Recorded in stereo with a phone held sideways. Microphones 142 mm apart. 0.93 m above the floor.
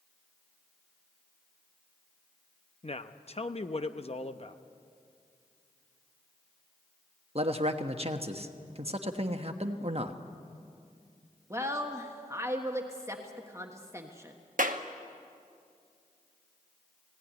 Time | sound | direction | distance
2.8 | a woman speaking | 45° left (ahead or behind) | 0.8 m
7.3 | a man speaking | 45° right (ahead or behind) | 1.2 m
11.5 | a woman speaking | 20° right (ahead or behind) | 1.4 m
14.6 | a clap | 70° right (ahead or behind) | 1.1 m